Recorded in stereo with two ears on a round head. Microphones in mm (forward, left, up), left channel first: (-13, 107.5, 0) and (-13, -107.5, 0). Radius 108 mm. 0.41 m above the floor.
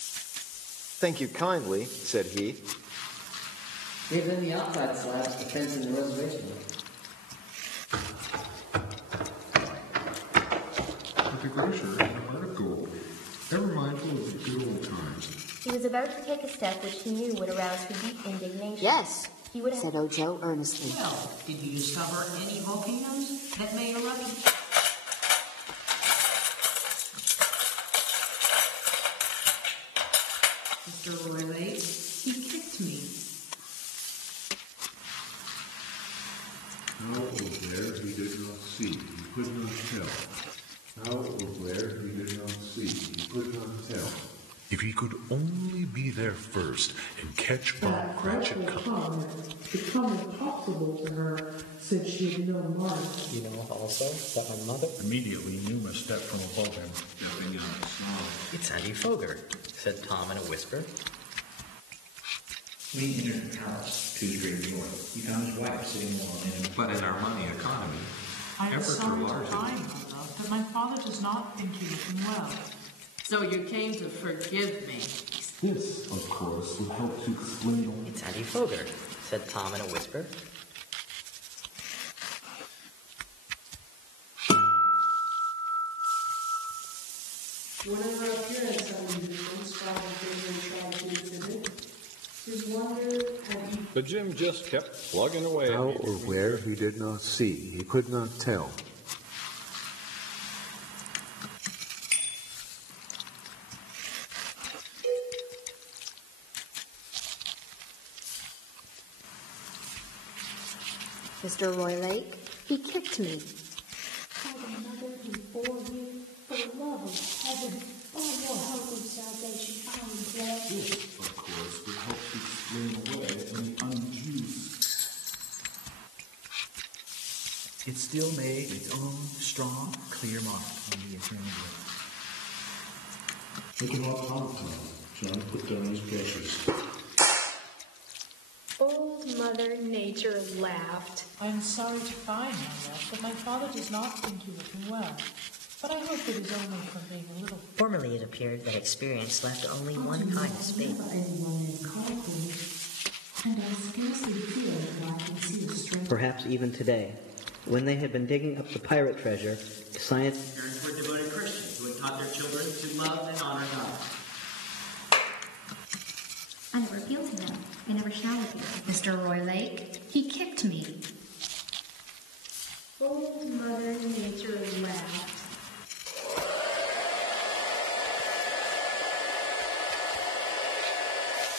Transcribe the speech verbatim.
"Thank you kindly," said he. "Give them the outside slabs to fence in the reservation." But the grocer had a heart of gold, ever mindful of the good old times. He was about to take a step which he knew would arouse her deep indignation. "Yes," he would have said Ojo earnestly. "Well, did you discover any volcanoes that may erupt?" Mister relates, he kicked me. How it was there he did not see, he could not tell. How it was there he did not see, he could not tell. If he could only be there first and catch Bob Cratchit coming. Become impossible to her since she had known Mark. You know also that my mother immediately knew a step from above him. Stepping outside. "It's Andy Foger," said Tom in a whisper. We entered the house two streets north. We found his wife sitting alone in it. But in our money economy, I am sorry to find, Mother, that my father does not think you looking well. So you came to forgive me. This, of course, would help to explain. "It's Andy Foger," said Tom in a whisper. Whenever our parents had been strong and tried to exhibit, his wonder had... But Jim just kept plugging away. How or where he did not see, he could not tell. Mister Roylake, he kicked me. "Oh, the mother who bore you, for the love of heaven, all your hope and salvation, I implore you." This, of course, would help to explain away any unused. It still made its own strong, clear mark on the eternal world. Look at what Tom John put down his brushes. Old Mother Nature laughed. "I am sorry to find, Mother, that my father does not think you looking well. But I hope it is only from being a little..." Formerly it appeared that experience left only one kind of space. And I scarcely feel that I can see a strength. Perhaps even today, when they had been digging up the pirate treasure, science... Parents were devoted Christians who had taught their children to love and honor God. "I never appealed to them. I never shall appeal." Mister Roylake, he kicked me. Old Mother Nature laughed.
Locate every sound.
1.0 s a man speaking: 5° right (ahead or behind), 0.7 m
4.1 s a man speaking: 10° left (ahead or behind), 7.5 m
7.9 s running footsteps: 55° right (ahead or behind), 3.5 m; by 12.3 s 5° right (ahead or behind), 2 m
11.3 s a man speaking: 60° left (ahead or behind), 3.5 m
15.7 s a woman speaking: 5° left (ahead or behind), 2.0 m
18.8 s a woman speaking: 15° left (ahead or behind), 1.0 m
20.8 s a man speaking: 75° right (ahead or behind), 5.5 m
24.5 s cutlery clinking: 65° left (ahead or behind), 1.3 m
30.9 s a woman speaking: 40° right (ahead or behind), 4 m
37.0 s a man speaking: 40° left (ahead or behind), 4 m
41.0 s a man speaking: 25° right (ahead or behind), 9.5 m
44.7 s a man speaking: 45° right (ahead or behind), 1.2 m
47.8 s a woman speaking: 30° right (ahead or behind), 4.5 m
53.3 s a man speaking: 30° left (ahead or behind), 1.8 m
55.0 s a man speaking: 55° left (ahead or behind), 1.6 m
57.2 s a man speaking: 75° left (ahead or behind), 5 m
58.5 s a man speaking: 45° left (ahead or behind), 1.5 m
62.9 s a man speaking: 40° right (ahead or behind), 8 m
66.8 s a man speaking: 50° left (ahead or behind), 4.5 m
68.6 s a woman speaking: 70° right (ahead or behind), 4 m
73.2 s a woman speaking: 55° left (ahead or behind), 3.5 m
75.6 s a man speaking: 30° left (ahead or behind), 3 m
78.0 s a man speaking: centre (ahead or behind), 1.6 m
84.5 s a guitar: 20° left (ahead or behind), 3 m
87.8 s a woman speaking: 45° right (ahead or behind), 7.5 m
94.0 s a man speaking: 35° right (ahead or behind), 0.9 m
95.7 s a man speaking: 15° right (ahead or behind), 0.8 m
102.1 s a bicycle bell: 5° left (ahead or behind), 5.5 m
105.0 s a cowbell: 80° right, 8 m
111.4 s a woman speaking: 15° left (ahead or behind), 0.9 m
114.4 s a woman speaking: 5° left (ahead or behind), 8.5 m
120.7 s a man speaking: 20° right (ahead or behind), 4 m
124.8 s a bell: 80° left, 4 m
127.9 s a man speaking: 45° right (ahead or behind), 1.4 m
133.8 s a man speaking: 25° left (ahead or behind), 6 m
136.7 s a crack: 10° right (ahead or behind), 1.1 m
138.8 s a woman speaking: 50° right (ahead or behind), 1.8 m
141.4 s a woman speaking: 20° right (ahead or behind), 2.5 m
147.8 s a man speaking: 55° left (ahead or behind), 1.4 m
150.0 s a woman speaking: 80° right, 7 m
156.1 s a man speaking: 35° left (ahead or behind), 0.9 m
160.4 s a man speaking: 60° right (ahead or behind), 5.5 m
165.1 s a clap: 25° left (ahead or behind), 1.4 m
166.7 s a woman speaking: 60° left (ahead or behind), 4.5 m
168.9 s a woman speaking: 45° right (ahead or behind), 2 m
173.0 s a woman speaking: 50° left (ahead or behind), 5.5 m
176.1 s a hair dryer: 20° left (ahead or behind), 5.5 m